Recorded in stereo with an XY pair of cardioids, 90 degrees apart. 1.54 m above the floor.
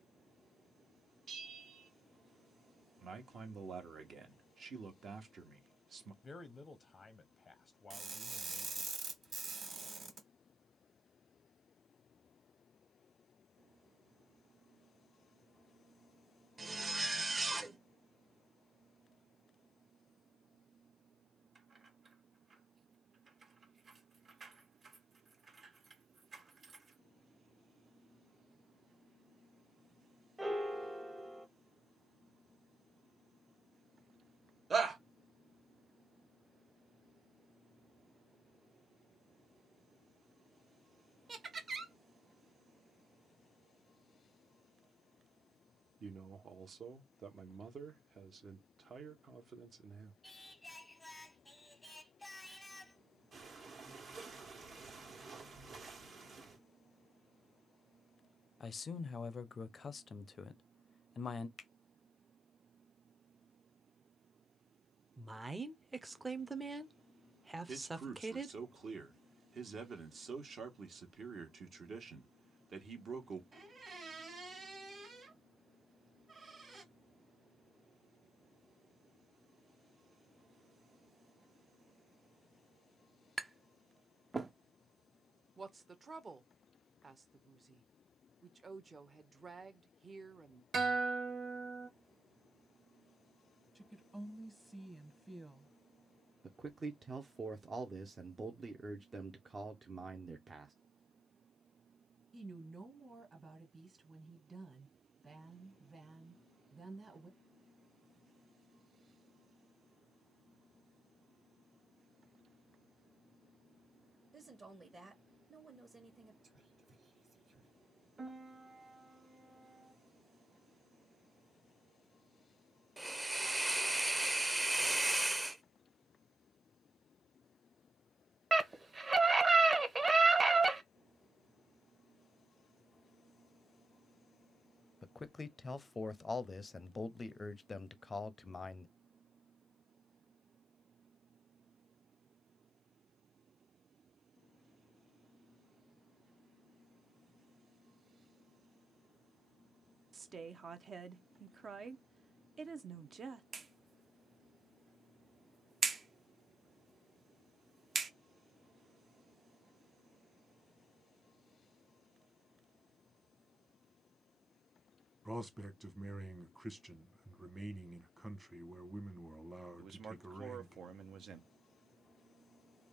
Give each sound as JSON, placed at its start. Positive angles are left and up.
{"t": 1.3, "sound": "a bell", "azimuth_deg": -65, "distance_m": 0.8}
{"t": 3.0, "sound": "a man speaking", "azimuth_deg": -60, "distance_m": 1.2}
{"t": 6.2, "sound": "a man speaking", "azimuth_deg": 35, "distance_m": 0.7}
{"t": 7.9, "sound": "crushing", "azimuth_deg": -60, "distance_m": 1.7}
{"t": 16.6, "sound": "a zipper", "azimuth_deg": -35, "distance_m": 1.0}
{"t": 21.6, "sound": "keys jangling", "azimuth_deg": -45, "distance_m": 1.5}
{"t": 30.4, "sound": "a piano", "azimuth_deg": -15, "distance_m": 0.8}
{"t": 34.7, "sound": "a shout", "azimuth_deg": -45, "distance_m": 1.3}
{"t": 41.3, "sound": "laughter", "azimuth_deg": -45, "distance_m": 1.3}
{"t": 46.0, "sound": "a man speaking", "azimuth_deg": -55, "distance_m": 1.0}
{"t": 50.2, "sound": "singing", "azimuth_deg": 15, "distance_m": 0.7}
{"t": 53.3, "sound": "breathing", "azimuth_deg": -55, "distance_m": 1.3}
{"t": 58.6, "sound": "a man speaking", "azimuth_deg": 45, "distance_m": 0.6}
{"t": 61.6, "sound": "a finger snap", "azimuth_deg": 55, "distance_m": 0.6}
{"t": 65.2, "sound": "a woman speaking", "azimuth_deg": -20, "distance_m": 0.7}
{"t": 67.7, "sound": "a man speaking", "azimuth_deg": -60, "distance_m": 1.3}
{"t": 73.5, "sound": "a squeak", "azimuth_deg": -45, "distance_m": 1.7}
{"t": 83.4, "sound": "tapping", "azimuth_deg": -25, "distance_m": 0.5}
{"t": 85.6, "sound": "a woman speaking", "azimuth_deg": -35, "distance_m": 0.9}
{"t": 90.7, "sound": "a guitar", "azimuth_deg": -50, "distance_m": 0.7}
{"t": 93.8, "sound": "a woman speaking", "azimuth_deg": -15, "distance_m": 1.0}
{"t": 96.4, "sound": "a man speaking", "azimuth_deg": -35, "distance_m": 0.7}
{"t": 102.3, "sound": "a woman speaking", "azimuth_deg": -35, "distance_m": 1.7}
{"t": 114.3, "sound": "a woman speaking", "azimuth_deg": -40, "distance_m": 1.3}
{"t": 116.4, "sound": "whispering", "azimuth_deg": -65, "distance_m": 1.5}
{"t": 118.2, "sound": "a piano", "azimuth_deg": -30, "distance_m": 1.2}
{"t": 123.0, "sound": "a hiss", "azimuth_deg": -15, "distance_m": 0.7}
{"t": 128.5, "sound": "a scream", "azimuth_deg": -30, "distance_m": 1.0}
{"t": 135.0, "sound": "a man speaking", "azimuth_deg": 30, "distance_m": 0.6}
{"t": 150.1, "sound": "a woman speaking", "azimuth_deg": -50, "distance_m": 0.7}
{"t": 153.5, "sound": "a clap", "azimuth_deg": -45, "distance_m": 0.7}
{"t": 165.2, "sound": "a man speaking", "azimuth_deg": -15, "distance_m": 1.0}
{"t": 169.8, "sound": "a man speaking", "azimuth_deg": -70, "distance_m": 0.8}